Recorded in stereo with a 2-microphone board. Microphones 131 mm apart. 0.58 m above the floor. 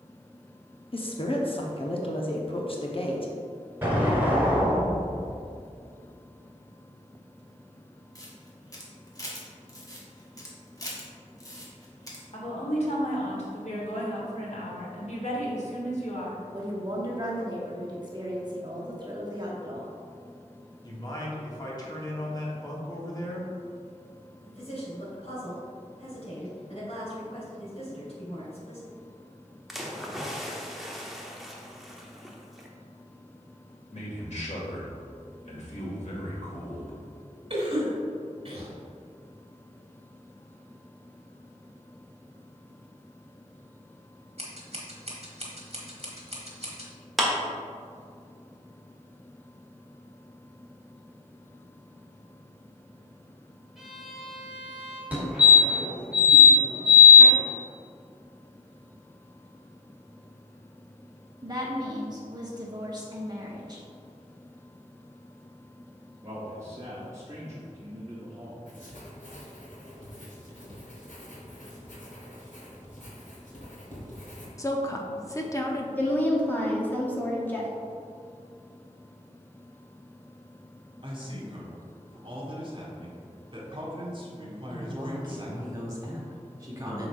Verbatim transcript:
His spirit sunk a little as he approached the gate. I will only tell my aunt that we are going out for an hour and be ready as soon as you are. When you wander around the neighborhood experiencing all the thrills of the outlaw. You mind if I turn in on that bunk over there? The physician looked puzzled, hesitated, and at last requested his visitor to be more explicit. Made him shudder and feel very cold. That means was divorce and marriage. Well, it's sad. A stranger came into the hall. So come, sit down and dimly implying some sort of jest. I see, Colonel, from all that is happening, that Providence requires great sacrifice. She commented.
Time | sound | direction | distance
0.9 | a woman speaking | 45° left (ahead or behind) | 0.7 m
3.8 | an explosion | 15° right (ahead or behind) | 1.6 m
8.2 | a camera shutter | 25° left (ahead or behind) | 1.3 m
12.3 | a woman speaking | 55° left (ahead or behind) | 1.7 m
16.5 | a woman speaking | 35° right (ahead or behind) | 1.3 m
20.8 | a man speaking | 30° left (ahead or behind) | 1.3 m
24.4 | a woman speaking | 50° left (ahead or behind) | 2.5 m
29.7 | a splash | centre (ahead or behind) | 0.8 m
33.9 | a man speaking | 60° left (ahead or behind) | 2 m
37.5 | a cough | 40° right (ahead or behind) | 1.9 m
44.4 | scissors | 50° right (ahead or behind) | 1.3 m
47.2 | a clap | centre (ahead or behind) | 1.2 m
53.8 | a violin | centre (ahead or behind) | 1.5 m
55.1 | a fire alarm | 10° right (ahead or behind) | 1.8 m
61.4 | a woman speaking | 30° right (ahead or behind) | 0.8 m
66.2 | a man speaking | 25° right (ahead or behind) | 1.0 m
68.7 | writing | 75° left (ahead or behind) | 2.5 m
74.6 | a woman speaking | 25° left (ahead or behind) | 0.7 m
76.0 | a woman speaking | 15° left (ahead or behind) | 1.1 m
81.0 | a man speaking | 40° right (ahead or behind) | 1.5 m
84.7 | a woman speaking | 25° right (ahead or behind) | 1.7 m